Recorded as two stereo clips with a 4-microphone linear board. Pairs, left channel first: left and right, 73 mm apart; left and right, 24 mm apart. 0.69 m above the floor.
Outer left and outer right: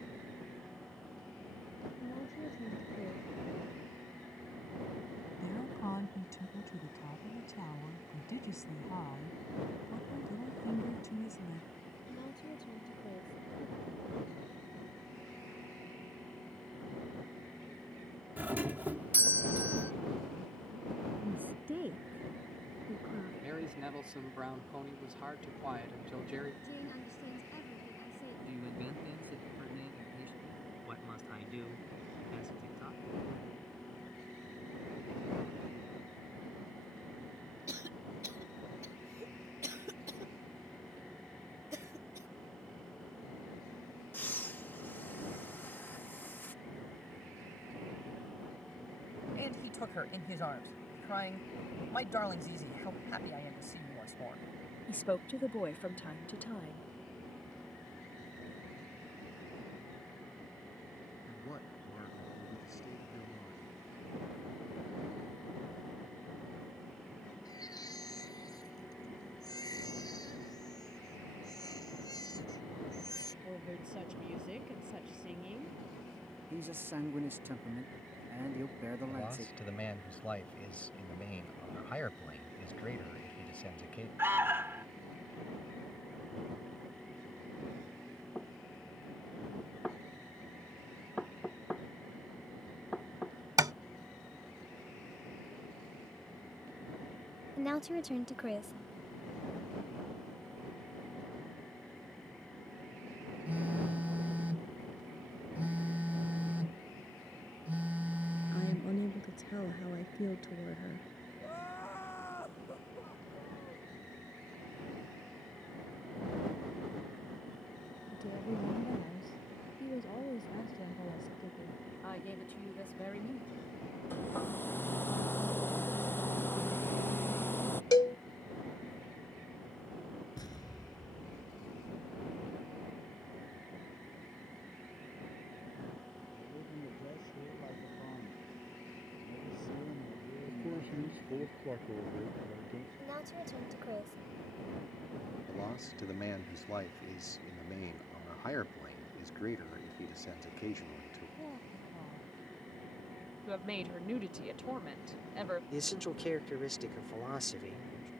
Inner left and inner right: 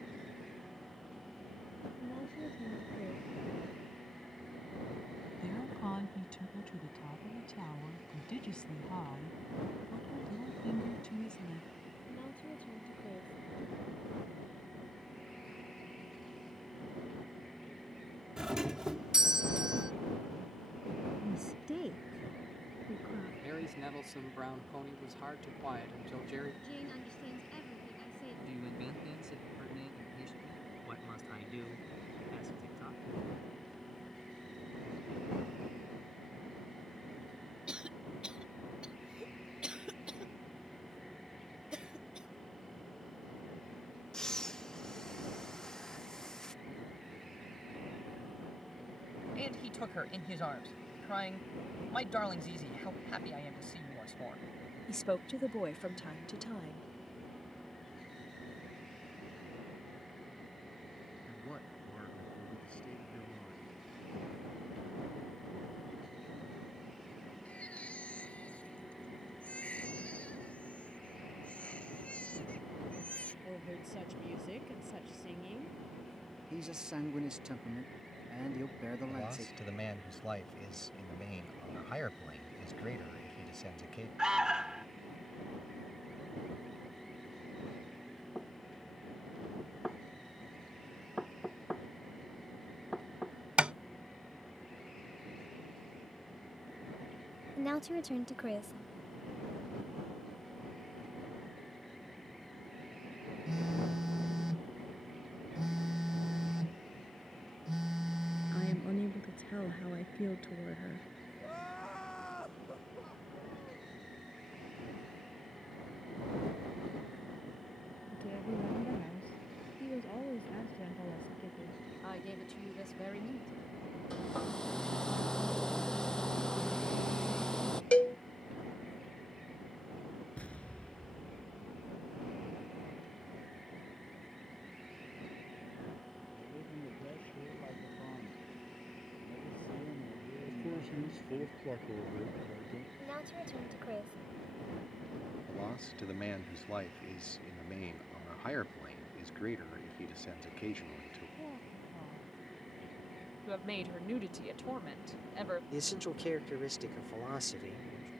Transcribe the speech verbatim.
Thereupon he took her to the top of the tower, prodigiously high, put her little finger to his lip. Mistake, he cried. Mary's nettlesome brown pony was hard to quiet until Jerry... Jane understands everything I say. Do you invent things? Said Ferdinand impatiently. What must I do? Asked Tick-Tock. And he took her in his arms, crying, "My darling Zizi, how happy I am to see you once more." He spoke to the boy from time to time. And what were the state of your mind? Or heard such music and such singing? He's a sanguineous temperament, and he'll bear the loss to the man whose life is, in the main, on a higher plane, is greater if he descends a cave. Now to return to Chris. How I feel toward her. To everyone in the house, he was always answering for us quickly. I gave it to you this very minute. Full of pluck over it, but I don't... Now to return to Chris. The loss to the man whose life is, in the main, on a higher plane is greater if he descends occasionally to... You have made her nudity a torment, ever... The essential characteristic of philosophy,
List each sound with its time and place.
2.0 s a woman speaking: 55° left (ahead or behind)
5.4 s a woman speaking: 45° left (ahead or behind)
12.1 s a woman speaking: 90° left
18.4 s a doorbell: 25° right (ahead or behind)
21.2 s a woman speaking: 25° right (ahead or behind)
23.4 s a man speaking: 15° right (ahead or behind)
26.6 s a woman speaking: 45° left (ahead or behind)
28.5 s a man speaking: 25° right (ahead or behind)
30.9 s a man speaking: 10° right (ahead or behind)
37.7 s a cough: 45° right (ahead or behind)
44.1 s breathing: 30° left (ahead or behind)
49.4 s a man speaking: 40° left (ahead or behind)
54.9 s a woman speaking: 25° left (ahead or behind)
61.3 s a man speaking: 55° left (ahead or behind)
67.5 s a baby crying: 70° left (ahead or behind)
73.4 s a woman speaking: 15° right (ahead or behind)
76.5 s a man speaking: 30° right (ahead or behind)
79.1 s a man speaking: 20° left (ahead or behind)
84.2 s an alarm: 35° right (ahead or behind)
88.3 s knocking: 5° left (ahead or behind)
93.6 s tapping: 55° right (ahead or behind)
97.6 s a woman speaking: 5° right (ahead or behind)
103.5 s a phone buzzing: 25° right (ahead or behind)
108.5 s a woman speaking: 65° left (ahead or behind)
111.4 s crying: 35° left (ahead or behind)
118.1 s a woman speaking: 80° left
122.0 s a woman speaking: 25° left (ahead or behind)
124.1 s a hair dryer: 30° left (ahead or behind)
127.9 s a cowbell: 70° left (ahead or behind)
130.4 s an explosion: 75° left (ahead or behind)
136.3 s a man speaking: 80° left
140.5 s a man speaking: 25° right (ahead or behind)
143.0 s a woman speaking: 60° right (ahead or behind)
145.5 s a man speaking: 50° left (ahead or behind)
151.4 s a woman speaking: 15° left (ahead or behind)
153.5 s a woman speaking: 15° right (ahead or behind)
155.7 s a man speaking: 5° left (ahead or behind)